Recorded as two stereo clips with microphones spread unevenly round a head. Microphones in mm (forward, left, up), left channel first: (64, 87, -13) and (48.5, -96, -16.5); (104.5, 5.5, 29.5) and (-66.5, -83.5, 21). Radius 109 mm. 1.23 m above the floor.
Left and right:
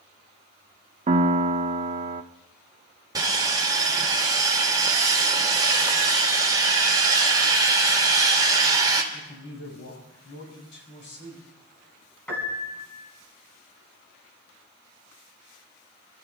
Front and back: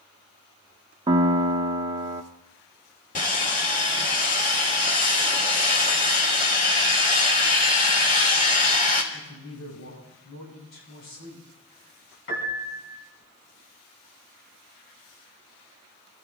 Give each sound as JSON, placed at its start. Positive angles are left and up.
{"t": 1.1, "sound": "a piano", "azimuth_deg": -100, "distance_m": 0.8}
{"t": 3.1, "sound": "sawing", "azimuth_deg": -25, "distance_m": 3.0}
{"t": 9.1, "sound": "a man speaking", "azimuth_deg": 60, "distance_m": 6.5}
{"t": 12.3, "sound": "a piano", "azimuth_deg": 5, "distance_m": 5.5}